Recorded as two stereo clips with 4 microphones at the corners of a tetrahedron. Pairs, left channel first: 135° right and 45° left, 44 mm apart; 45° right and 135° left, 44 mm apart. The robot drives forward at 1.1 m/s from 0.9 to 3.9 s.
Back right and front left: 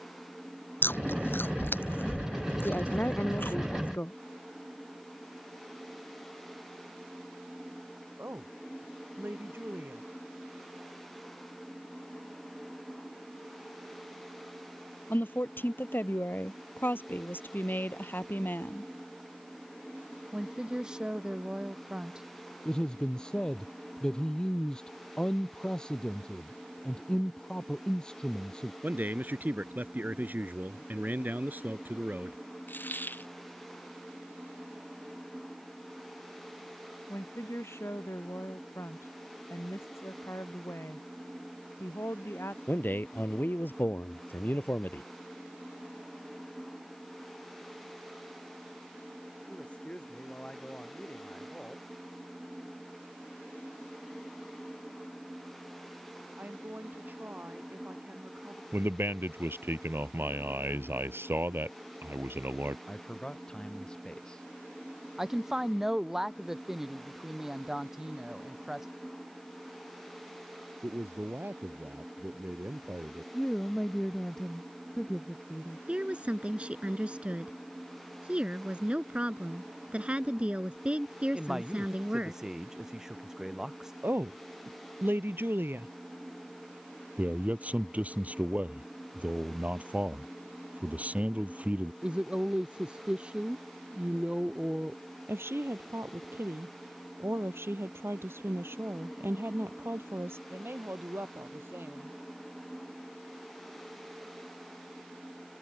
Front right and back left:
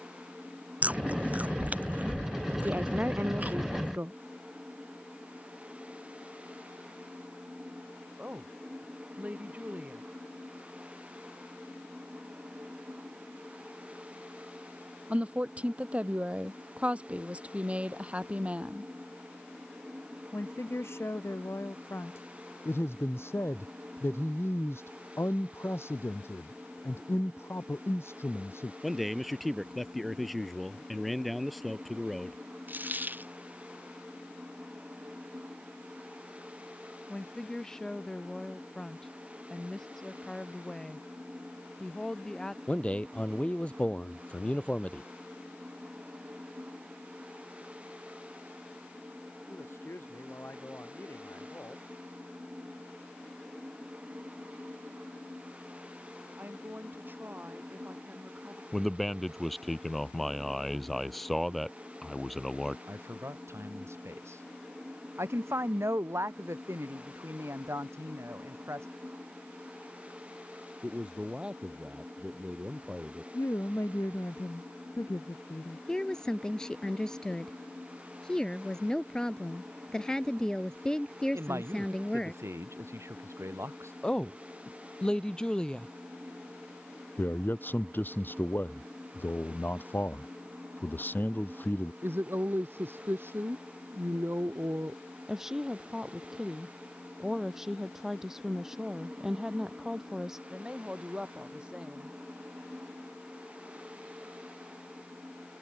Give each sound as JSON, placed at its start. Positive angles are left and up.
{"t": 0.8, "sound": "chewing", "azimuth_deg": -165}
{"t": 2.6, "sound": "a woman speaking", "azimuth_deg": -175}
{"t": 8.2, "sound": "a woman speaking", "azimuth_deg": 80}
{"t": 15.1, "sound": "a woman speaking", "azimuth_deg": -165}
{"t": 20.3, "sound": "a woman speaking", "azimuth_deg": -25}
{"t": 22.6, "sound": "a man speaking", "azimuth_deg": -65}
{"t": 28.8, "sound": "a man speaking", "azimuth_deg": 45}
{"t": 32.7, "sound": "a dropped coin", "azimuth_deg": 180}
{"t": 37.1, "sound": "a woman speaking", "azimuth_deg": -125}
{"t": 42.7, "sound": "a man speaking", "azimuth_deg": -105}
{"t": 49.5, "sound": "a man speaking", "azimuth_deg": -70}
{"t": 56.4, "sound": "a woman speaking", "azimuth_deg": 90}
{"t": 58.7, "sound": "a man speaking", "azimuth_deg": 40}
{"t": 62.9, "sound": "a man speaking", "azimuth_deg": 155}
{"t": 65.2, "sound": "a woman speaking", "azimuth_deg": 125}
{"t": 70.8, "sound": "a man speaking", "azimuth_deg": 70}
{"t": 73.3, "sound": "a woman speaking", "azimuth_deg": -50}
{"t": 75.9, "sound": "a woman speaking", "azimuth_deg": 15}
{"t": 81.3, "sound": "a man speaking", "azimuth_deg": 125}
{"t": 84.0, "sound": "a woman speaking", "azimuth_deg": 25}
{"t": 87.2, "sound": "a man speaking", "azimuth_deg": -5}
{"t": 92.0, "sound": "a woman speaking", "azimuth_deg": 110}
{"t": 95.3, "sound": "a woman speaking", "azimuth_deg": 55}
{"t": 100.5, "sound": "a woman speaking", "azimuth_deg": 70}